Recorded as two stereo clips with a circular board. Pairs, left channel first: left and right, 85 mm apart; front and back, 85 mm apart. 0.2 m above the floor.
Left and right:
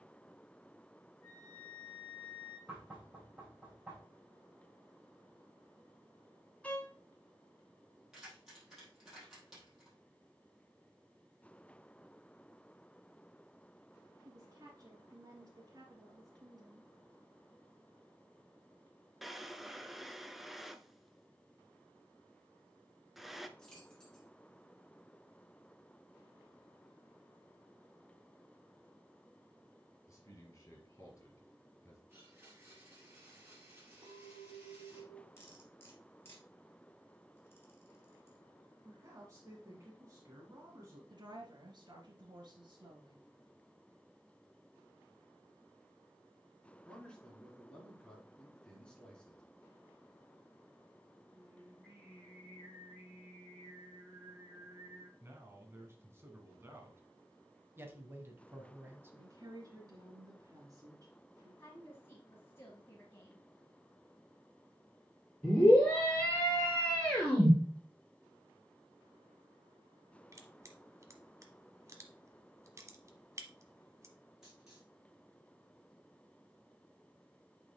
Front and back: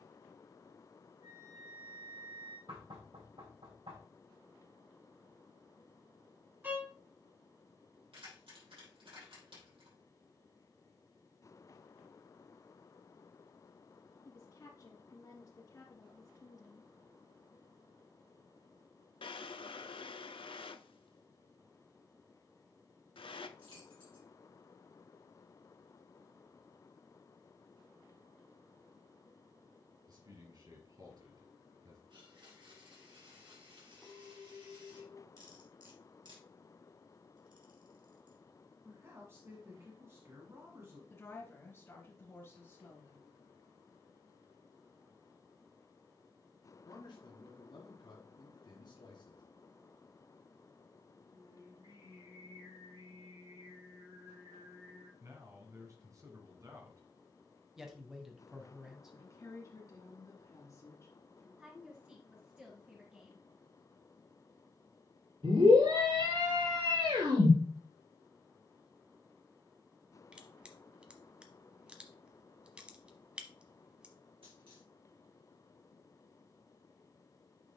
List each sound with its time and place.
1.2 s a flute: 160° left, 4 m
2.7 s knocking: 165° right, 5 m
6.6 s a violin: 145° left, 1.6 m
8.1 s keys jangling: 175° right, 4.5 m
14.2 s a woman speaking: 50° right, 3 m
19.2 s a drawer: straight ahead, 0.5 m
23.6 s keys jangling: 170° left, 3.5 m
30.1 s a man speaking: 140° left, 3.5 m
32.1 s a blender: 160° right, 3.5 m
34.0 s a clink: 95° right, 2.5 m
35.4 s cutlery clinking: 150° left, 2.5 m
38.9 s a man speaking: 130° right, 1.5 m
41.1 s a woman speaking: 65° right, 3 m
46.9 s a man speaking: 15° left, 2 m
51.3 s singing: 175° left, 4.5 m
55.2 s a man speaking: 140° right, 1.9 m
57.8 s a man speaking: 105° right, 1.3 m
59.2 s a woman speaking: 50° right, 3 m
61.6 s a woman speaking: 115° left, 1.3 m
65.4 s a scream: 165° left, 5 m
70.3 s crushing: 110° right, 1.0 m
74.4 s a dropped coin: 175° right, 5 m